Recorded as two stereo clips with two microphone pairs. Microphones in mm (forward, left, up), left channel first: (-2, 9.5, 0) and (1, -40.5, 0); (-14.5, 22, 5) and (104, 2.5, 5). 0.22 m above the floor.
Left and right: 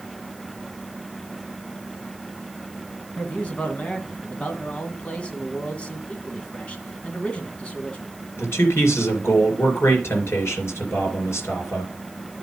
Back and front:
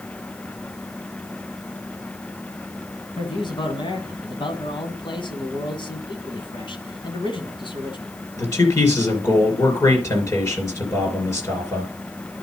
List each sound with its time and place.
3.2 s a man speaking: 150° left, 1.7 m
8.4 s a man speaking: 115° left, 3.5 m